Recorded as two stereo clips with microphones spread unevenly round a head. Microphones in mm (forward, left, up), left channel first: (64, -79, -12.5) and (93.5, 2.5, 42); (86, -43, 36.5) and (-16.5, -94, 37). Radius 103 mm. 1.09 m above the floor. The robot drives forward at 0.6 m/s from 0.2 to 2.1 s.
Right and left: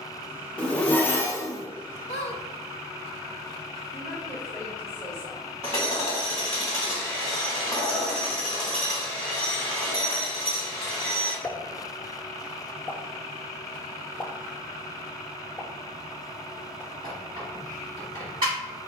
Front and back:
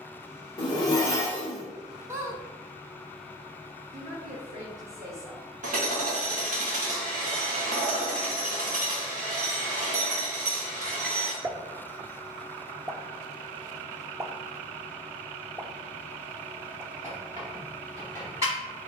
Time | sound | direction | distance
0.6 | a zipper | 5° left | 0.9 m
2.1 | a squeak | 95° right | 0.5 m
3.9 | a woman speaking | 175° right | 1.0 m
5.6 | hammering | 170° left | 0.6 m
11.4 | a pop | 85° right | 0.5 m
17.0 | a squeak | 130° left | 0.9 m